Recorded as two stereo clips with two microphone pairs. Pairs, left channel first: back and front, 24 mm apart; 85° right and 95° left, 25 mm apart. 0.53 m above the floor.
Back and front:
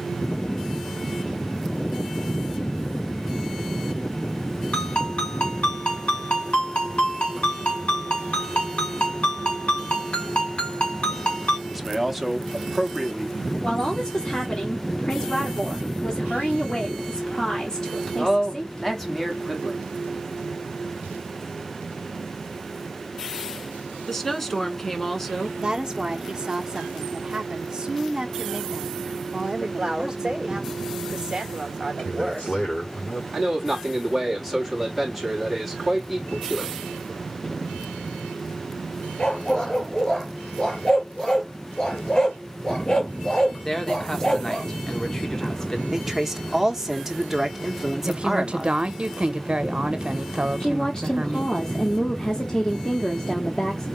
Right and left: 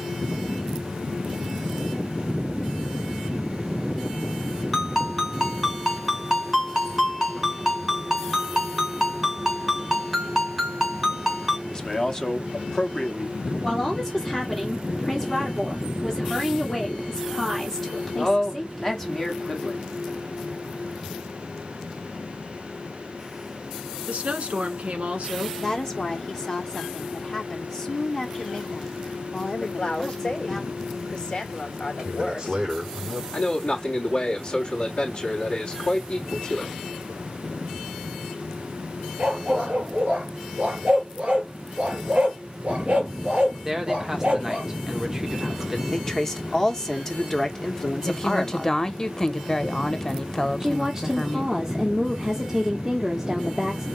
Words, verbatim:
Also appropriately. While all this was happening, Prince Ratibor was hurrying away with his prize to a place oh, of safety. Oh, that's mere quibbling. The snowstorm came also. That is why he saw something that happened soon after midnight, while every flowers faded. Chrysanthemums are the worst. Later, I know of nothing in the way of social adventure that is quite equal to it. There they passed the night and were treated hospitably. They traced all sin to the direct influence of If he were to die, you'd think it very odd if any fellow came up to He watched him pause and move hesitating fingers down the backs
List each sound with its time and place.
4.7 s a ringtone: 175° right, 3.5 m
11.7 s a man speaking: 105° right, 0.8 m
13.6 s a woman speaking: 150° right, 1.7 m
18.2 s a man speaking: 135° right, 1.2 m
24.1 s a woman speaking: 110° left, 1.3 m
25.6 s a woman speaking: 60° right, 0.8 m
29.6 s a woman speaking: 65° right, 1.7 m
32.0 s a man speaking: 165° left, 3.5 m
33.3 s a man speaking: 100° right, 1.7 m
39.2 s a dog barking: 130° left, 3.5 m
43.6 s a man speaking: 155° left, 1.0 m
45.9 s a man speaking: 85° right, 0.9 m
48.0 s a woman speaking: 25° right, 0.9 m
50.6 s a woman speaking: 165° left, 0.9 m